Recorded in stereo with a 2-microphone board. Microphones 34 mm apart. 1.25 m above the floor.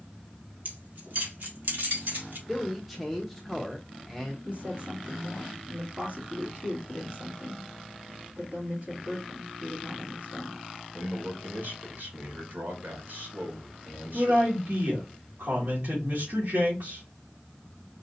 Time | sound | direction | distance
0.7 | keys jangling | 55° right (ahead or behind) | 1.3 m
2.5 | a man speaking | 5° right (ahead or behind) | 0.7 m
4.5 | a woman speaking | 55° right (ahead or behind) | 1.9 m
10.9 | a man speaking | 75° right (ahead or behind) | 2.0 m
14.1 | a man speaking | 85° right | 1.9 m